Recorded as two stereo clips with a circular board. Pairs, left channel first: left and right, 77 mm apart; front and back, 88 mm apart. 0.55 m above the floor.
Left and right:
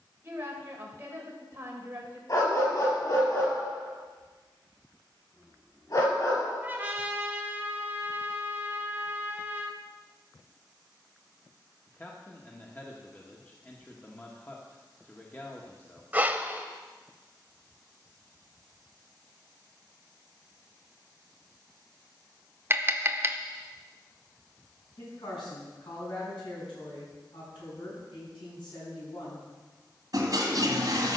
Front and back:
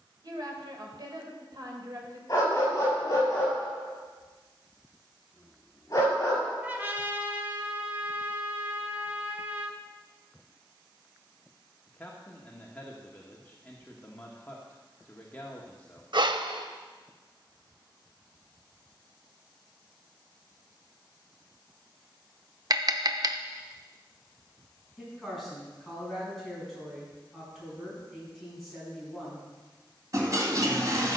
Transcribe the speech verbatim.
Hereafter, of Kenneth of the Time, directed The captain and the head of the village entered the mud hut to regale themselves. Kit Carson, Colorado Territory, October eighteen seventy-one.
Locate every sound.
0.2 s a woman speaking: 150° right, 3 m
2.3 s a dog barking: 50° left, 6 m
6.6 s a trumpet: 135° right, 1.0 m
11.9 s a man speaking: 50° left, 1.3 m
16.1 s breathing: 160° right, 0.5 m
22.7 s tapping: 145° right, 0.7 m
25.0 s a woman speaking: 90° left, 6 m
30.1 s a toilet flushing: 130° right, 2 m